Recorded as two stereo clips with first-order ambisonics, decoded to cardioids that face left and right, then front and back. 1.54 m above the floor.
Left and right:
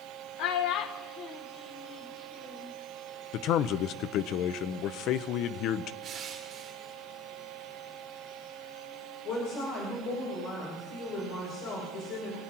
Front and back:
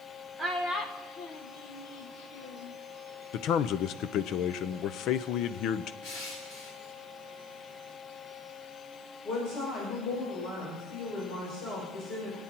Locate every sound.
0.4 s a child speaking: 90° left, 0.7 m; by 2.8 s 15° left, 2 m
3.3 s a man speaking: 45° left, 0.6 m
6.0 s crushing: 30° right, 4 m
9.2 s a woman speaking: 50° left, 5 m